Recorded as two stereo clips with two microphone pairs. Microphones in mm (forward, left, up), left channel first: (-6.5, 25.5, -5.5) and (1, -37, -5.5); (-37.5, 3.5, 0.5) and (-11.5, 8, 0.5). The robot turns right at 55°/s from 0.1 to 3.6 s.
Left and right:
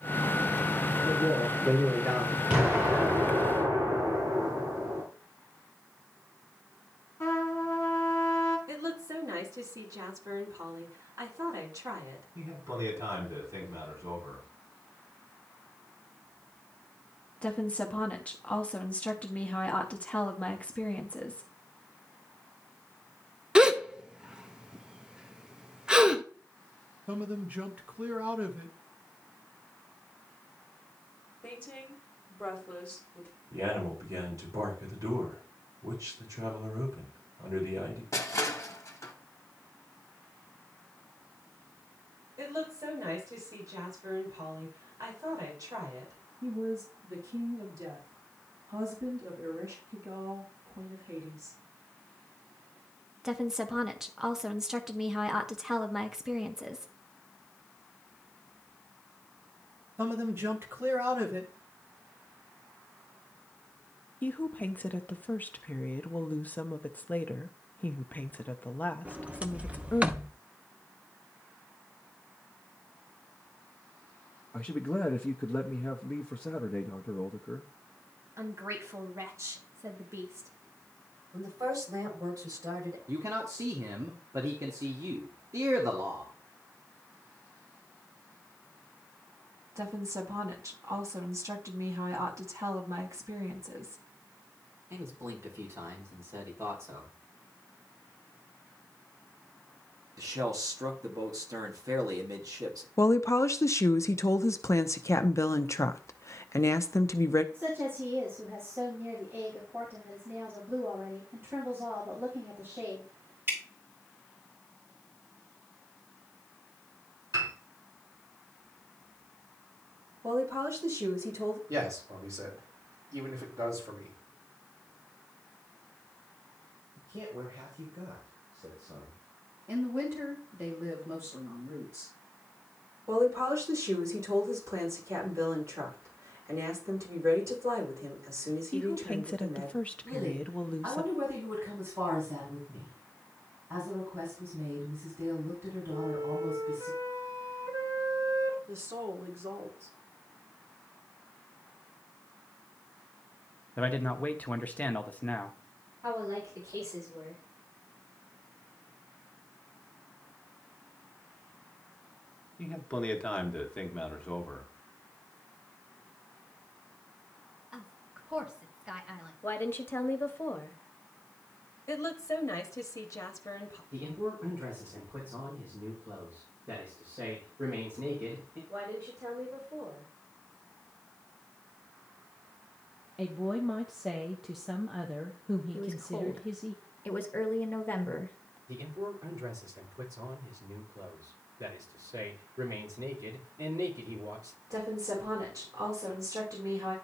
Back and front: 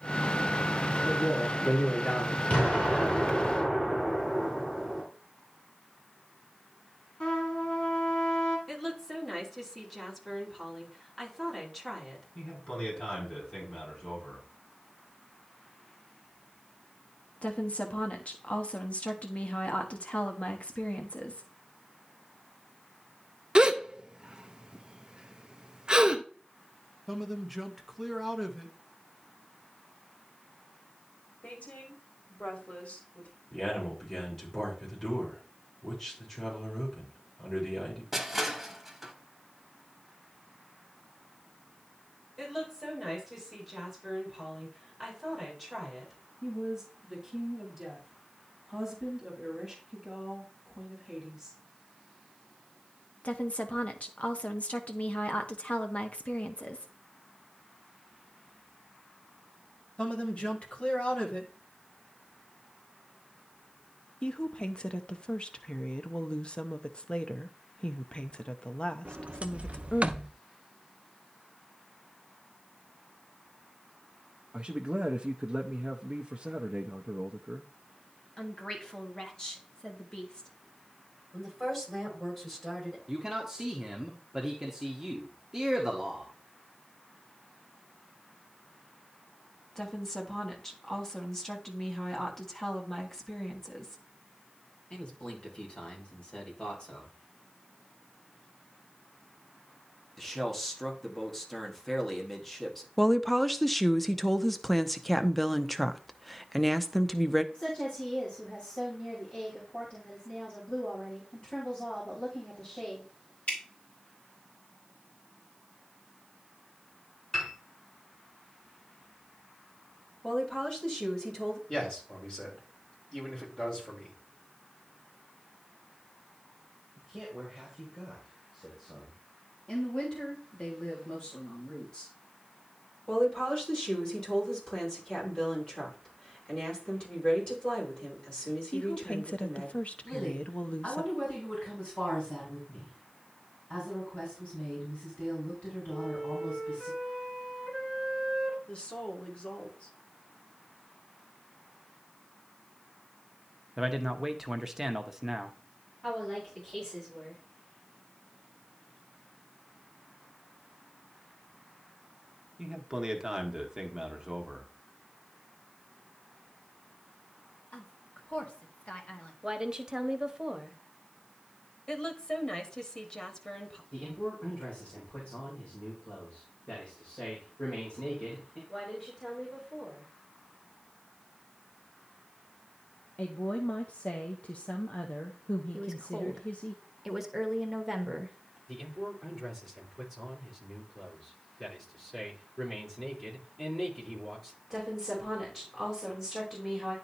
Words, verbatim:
有有一张。It looked so nice to see Jasper and Polly. I thought I'd try it. You have plenty of time to think matters over. Stefan Stepanich also instructed me how I ought to tell of my experiences. Some of them jumped clear out of it. Fainting, breathless, with... The animal began to bark at the door, which the traveler opened under the idea. It looked so nice to see Jasper and Polly. I thought I'd try it. He was the king of death, husband of Ereshkigal, queen of Hades. Stefan Stepanich also instructed me how I ought to tell of my experiences. Some of them jumped clear out of it. He who paints it at the first period will lose some of its later. He who paints it at the last, some of its early. I should be glad if you could let me have leave for Saturday, Doctor Oldeker. Ungrateful wretch, said the beast. When the first lamp works was started... You cannot see him, but he can see you. Fear the law. Stefan Stepanich also instructed me how I ought to tell of my experiences. Amos blinked a few times and said he thought so. The shell struck the boat's stern fairly amidships. While he polished the shoes, he told his plans to Captain Bill and Trot, and asked them to be ready. Such as he is, who has so near the egg of Horton that his nails are blue already, and trembles all but looking at the shade. While he polished the shoes, he told... Yes, Mommy said, even if it does for me. You can't wear half you've got, said Son. In the winter, they live mostly on roots. While he polished the shoes, he told his plans to Captain Bill and Trot, and asked them to be ready to fly with him as soon as he, he returned to the at the first period really? will lose I wonder whether you would come as far as that with me. As the request was made, Missus Dale looked at her daughter almost besi- The soul exalts. But I did not wait to understand all this now. How alike the cases were. You have plenty of time to think matters over. Of course it's Sky Island. Why didn't you tell me before? It looks so nice to see Jasper and Pop. The Emperor undresses and puts on his new clothes. That is to say, remains naked. Why didn't you tell me before? A boy might say to some other whom he considered cold. his... E- it was early in November. The Emperor undresses and puts on his new clothes. That is to say, remains naked, and naked he walks. Stefan Stepanich also instructed me how I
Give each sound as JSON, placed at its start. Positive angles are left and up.
{"t": 1.1, "sound": "a man speaking", "azimuth_deg": 135, "distance_m": 1.7}
{"t": 2.5, "sound": "an explosion", "azimuth_deg": -155, "distance_m": 3.5}
{"t": 7.2, "sound": "a trumpet", "azimuth_deg": 145, "distance_m": 1.8}
{"t": 8.7, "sound": "a woman speaking", "azimuth_deg": -95, "distance_m": 2.5}
{"t": 12.3, "sound": "a man speaking", "azimuth_deg": -125, "distance_m": 5.0}
{"t": 17.4, "sound": "a woman speaking", "azimuth_deg": 160, "distance_m": 1.0}
{"t": 23.6, "sound": "a gasp", "azimuth_deg": -15, "distance_m": 0.5}
{"t": 27.1, "sound": "a man speaking", "azimuth_deg": -75, "distance_m": 0.9}
{"t": 31.4, "sound": "a woman speaking", "azimuth_deg": 165, "distance_m": 2.5}
{"t": 33.5, "sound": "a man speaking", "azimuth_deg": -100, "distance_m": 3.5}
{"t": 38.1, "sound": "crushing", "azimuth_deg": 90, "distance_m": 1.1}
{"t": 42.4, "sound": "a woman speaking", "azimuth_deg": -95, "distance_m": 4.0}
{"t": 46.4, "sound": "a woman speaking", "azimuth_deg": -75, "distance_m": 2.5}
{"t": 53.2, "sound": "a woman speaking", "azimuth_deg": -165, "distance_m": 1.0}
{"t": 60.0, "sound": "a man speaking", "azimuth_deg": -135, "distance_m": 2.0}
{"t": 64.2, "sound": "a woman speaking", "azimuth_deg": 150, "distance_m": 0.6}
{"t": 69.0, "sound": "a sliding door", "azimuth_deg": -20, "distance_m": 0.5}
{"t": 74.5, "sound": "a man speaking", "azimuth_deg": 40, "distance_m": 0.5}
{"t": 78.4, "sound": "a woman speaking", "azimuth_deg": -115, "distance_m": 1.4}
{"t": 81.3, "sound": "a woman speaking", "azimuth_deg": -95, "distance_m": 5.0}
{"t": 83.1, "sound": "a man speaking", "azimuth_deg": -65, "distance_m": 1.1}
{"t": 89.8, "sound": "a woman speaking", "azimuth_deg": -100, "distance_m": 1.7}
{"t": 94.9, "sound": "a man speaking", "azimuth_deg": -125, "distance_m": 3.0}
{"t": 100.2, "sound": "a man speaking", "azimuth_deg": -95, "distance_m": 1.5}
{"t": 103.0, "sound": "a woman speaking", "azimuth_deg": 100, "distance_m": 0.6}
{"t": 107.5, "sound": "a woman speaking", "azimuth_deg": -135, "distance_m": 2.5}
{"t": 113.5, "sound": "dripping", "azimuth_deg": -140, "distance_m": 3.5}
{"t": 117.3, "sound": "a piano", "azimuth_deg": -100, "distance_m": 3.5}
{"t": 120.2, "sound": "a woman speaking", "azimuth_deg": -120, "distance_m": 4.0}
{"t": 121.7, "sound": "a man speaking", "azimuth_deg": -115, "distance_m": 4.0}
{"t": 127.0, "sound": "a man speaking", "azimuth_deg": -80, "distance_m": 2.5}
{"t": 129.7, "sound": "a woman speaking", "azimuth_deg": -125, "distance_m": 1.8}
{"t": 133.1, "sound": "a woman speaking", "azimuth_deg": -115, "distance_m": 4.5}
{"t": 138.7, "sound": "a woman speaking", "azimuth_deg": 165, "distance_m": 0.6}
{"t": 140.0, "sound": "a woman speaking", "azimuth_deg": -130, "distance_m": 4.5}
{"t": 145.9, "sound": "a flute", "azimuth_deg": -100, "distance_m": 2.5}
{"t": 148.7, "sound": "a woman speaking", "azimuth_deg": -130, "distance_m": 1.8}
{"t": 153.8, "sound": "a man speaking", "azimuth_deg": 65, "distance_m": 0.8}
{"t": 156.0, "sound": "a woman speaking", "azimuth_deg": -110, "distance_m": 5.5}
{"t": 162.6, "sound": "a man speaking", "azimuth_deg": 40, "distance_m": 1.0}
{"t": 167.7, "sound": "a woman speaking", "azimuth_deg": -155, "distance_m": 1.7}
{"t": 169.4, "sound": "a woman speaking", "azimuth_deg": 60, "distance_m": 1.1}
{"t": 171.9, "sound": "a woman speaking", "azimuth_deg": 130, "distance_m": 1.1}
{"t": 173.9, "sound": "a man speaking", "azimuth_deg": -130, "distance_m": 3.0}
{"t": 178.7, "sound": "a woman speaking", "azimuth_deg": -100, "distance_m": 3.0}
{"t": 183.2, "sound": "a woman speaking", "azimuth_deg": -170, "distance_m": 0.8}
{"t": 185.7, "sound": "a woman speaking", "azimuth_deg": 80, "distance_m": 1.1}
{"t": 188.7, "sound": "a man speaking", "azimuth_deg": -100, "distance_m": 3.5}
{"t": 194.7, "sound": "a woman speaking", "azimuth_deg": -95, "distance_m": 3.0}